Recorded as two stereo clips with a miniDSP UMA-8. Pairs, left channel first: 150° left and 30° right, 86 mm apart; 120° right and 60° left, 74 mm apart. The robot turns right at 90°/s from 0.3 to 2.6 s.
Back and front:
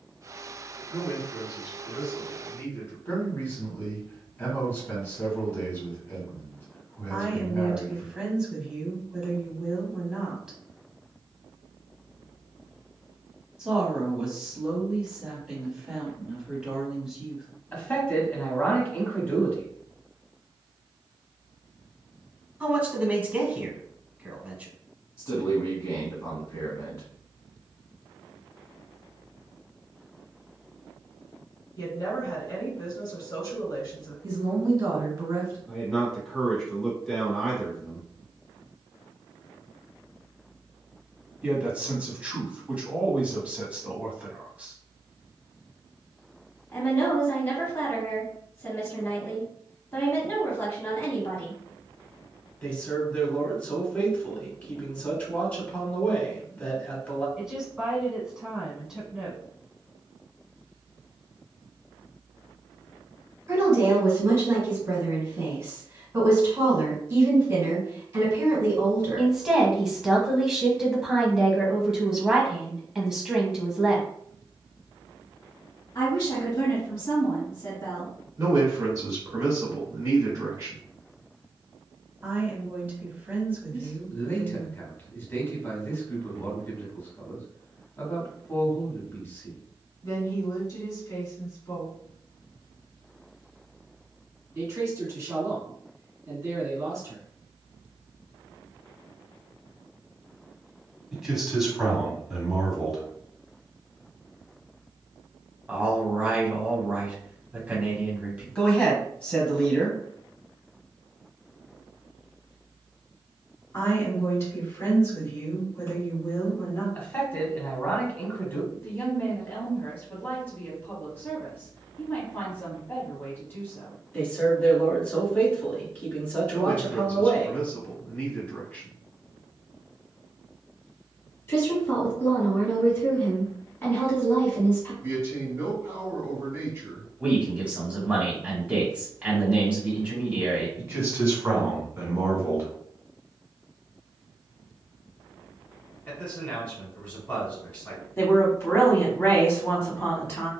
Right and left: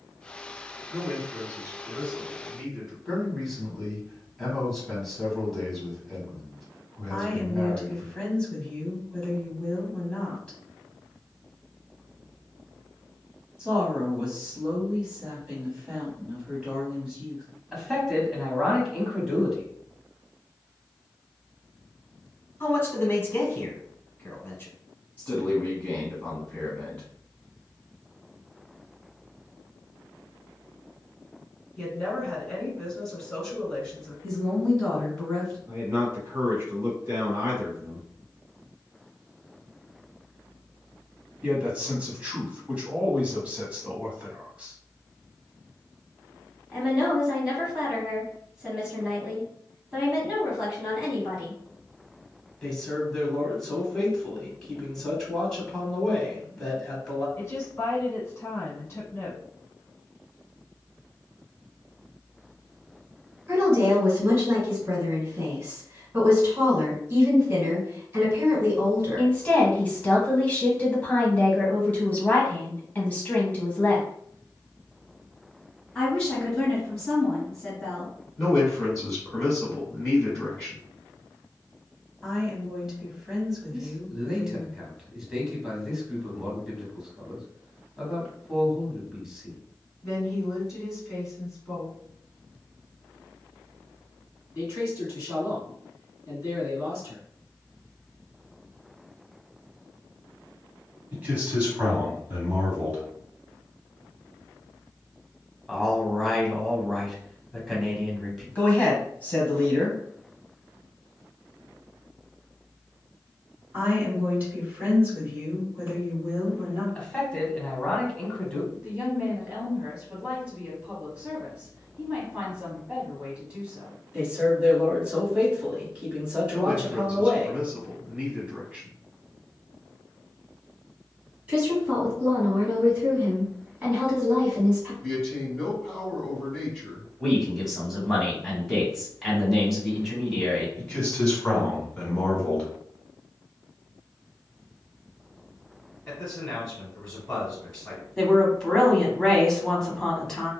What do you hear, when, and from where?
0.9 s a man speaking: 15° right, 1.8 m; by 3.0 s 140° left, 1.8 m
3.0 s a man speaking: 155° left, 1.4 m
7.1 s a woman speaking: 85° right, 1.0 m
13.6 s a woman speaking: 20° left, 1.2 m
17.7 s a man speaking: 140° left, 1.0 m
22.6 s a man speaking: 90° right, 1.2 m
25.2 s a man speaking: 175° right, 1.4 m
31.8 s a woman speaking: 160° left, 1.7 m
34.2 s a woman speaking: 40° right, 1.8 m
35.7 s a man speaking: 70° left, 1.7 m
41.4 s a man speaking: 15° left, 1.0 m
46.7 s a woman speaking: 130° left, 1.5 m
52.6 s a man speaking: straight behind, 1.0 m
57.4 s a woman speaking: 105° right, 1.2 m
63.5 s a woman speaking: 10° left, 1.8 m
69.2 s a woman speaking: 100° right, 1.2 m
76.0 s a woman speaking: 175° left, 1.6 m
78.4 s a man speaking: 40° right, 1.4 m
82.2 s a woman speaking: 15° right, 1.0 m
83.7 s a man speaking: 135° left, 1.0 m
90.0 s a woman speaking: 140° left, 1.8 m
94.5 s a man speaking: 5° right, 1.9 m
101.1 s a man speaking: 45° left, 1.5 m
105.7 s a man speaking: 30° right, 1.0 m
108.5 s a man speaking: 150° right, 1.2 m
113.7 s a woman speaking: 115° left, 1.9 m
117.0 s a man speaking: 175° right, 1.0 m
118.7 s a woman speaking: 115° left, 1.4 m
124.1 s a man speaking: 110° left, 1.3 m
126.5 s a man speaking: 105° left, 1.1 m
131.5 s a woman speaking: 120° left, 1.4 m
135.0 s a man speaking: 45° right, 2.0 m
137.2 s a man speaking: 25° right, 1.1 m
140.8 s a man speaking: 60° right, 1.8 m
146.1 s a man speaking: 175° right, 1.1 m
148.2 s a woman speaking: 165° left, 1.1 m